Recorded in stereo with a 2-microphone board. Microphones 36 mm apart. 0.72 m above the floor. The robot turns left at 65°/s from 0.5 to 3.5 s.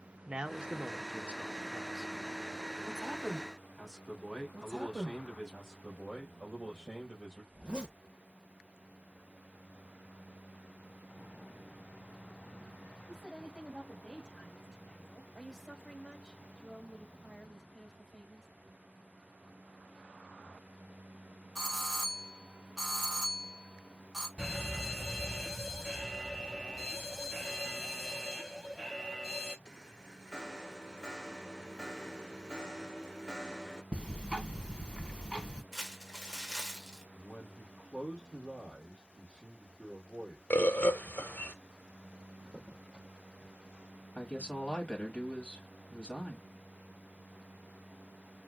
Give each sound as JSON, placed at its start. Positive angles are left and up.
{"t": 0.3, "sound": "a man speaking", "side_deg": -20, "distance_m": 0.7}
{"t": 2.8, "sound": "a man speaking", "azimuth_deg": -140, "distance_m": 3.0}
{"t": 4.5, "sound": "a man speaking", "side_deg": 0, "distance_m": 3.0}
{"t": 7.5, "sound": "a zipper", "side_deg": -30, "distance_m": 0.7}
{"t": 13.1, "sound": "a woman speaking", "side_deg": 0, "distance_m": 3.0}
{"t": 15.3, "sound": "a woman speaking", "side_deg": -5, "distance_m": 3.5}
{"t": 21.6, "sound": "a doorbell", "side_deg": 0, "distance_m": 1.8}
{"t": 24.4, "sound": "an alarm", "side_deg": 5, "distance_m": 3.5}
{"t": 29.6, "sound": "a chime", "side_deg": 15, "distance_m": 3.0}
{"t": 33.9, "sound": "ticking", "side_deg": 20, "distance_m": 1.8}
{"t": 35.7, "sound": "crumpling", "side_deg": 0, "distance_m": 1.9}
{"t": 37.1, "sound": "a man speaking", "side_deg": -25, "distance_m": 2.0}
{"t": 40.5, "sound": "a bird", "side_deg": 55, "distance_m": 0.7}
{"t": 42.4, "sound": "a crack", "side_deg": -20, "distance_m": 2.0}
{"t": 44.1, "sound": "a woman speaking", "side_deg": 30, "distance_m": 1.1}